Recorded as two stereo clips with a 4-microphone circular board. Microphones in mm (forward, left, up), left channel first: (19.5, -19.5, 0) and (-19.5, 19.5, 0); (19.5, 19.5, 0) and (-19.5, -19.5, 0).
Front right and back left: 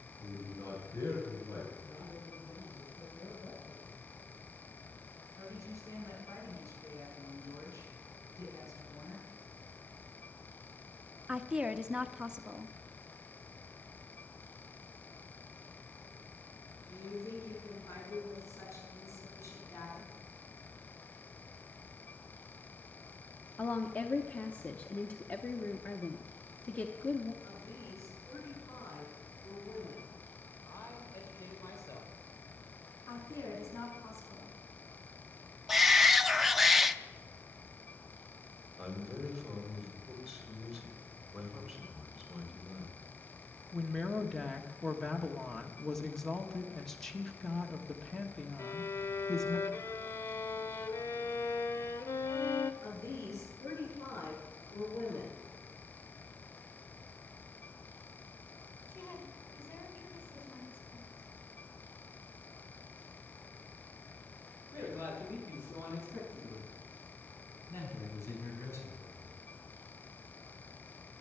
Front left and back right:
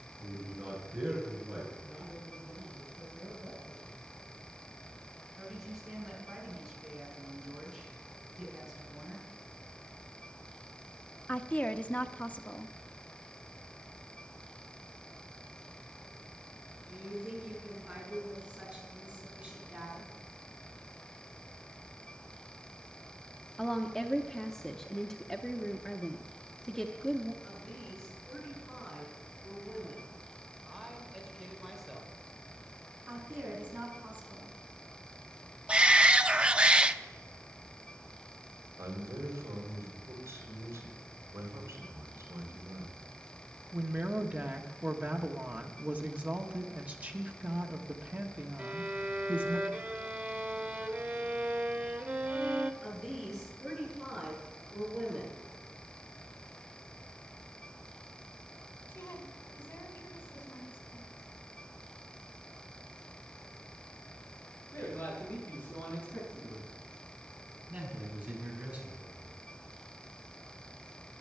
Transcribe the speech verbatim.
Not there, like. How did you stand that fighting yesterday afternoon, George? Did it have some corner? I fear it is not possible. Do you think you can argue with such insufficient data? Along every passage and into every room I went, to get good. Of these, thirty-five were women. I educated myself. I fear it is not possible. I'm very fond of books and music. My Hauptmann is my delight. When Merodach or Babylon was exalted as chief god of the pantheon, his Of these, thirty-five were women. Dad, is there a criticism on this point? We are glad to meet you so unexpectedly. Natalie was in your dressing room.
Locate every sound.
0.2 s a man speaking: 75° right, 8 m
1.8 s a man speaking: 50° right, 7 m
5.4 s a woman speaking: 55° right, 5.5 m
11.3 s a woman speaking: 80° left, 0.7 m
16.9 s a woman speaking: 65° right, 5 m
23.6 s a woman speaking: 25° right, 0.8 m
27.4 s a woman speaking: 35° right, 7 m
30.6 s a man speaking: 50° right, 3 m
33.1 s a woman speaking: 70° right, 6 m
35.7 s a shout: 150° right, 0.6 m
38.8 s a man speaking: 140° right, 3 m
43.7 s a woman speaking: 120° right, 1.3 m
48.6 s a violin: 70° right, 0.7 m
52.8 s a woman speaking: 50° right, 8.5 m
58.9 s a woman speaking: straight ahead, 3.5 m
64.7 s a man speaking: 10° right, 9.5 m
67.7 s a man speaking: 75° right, 4 m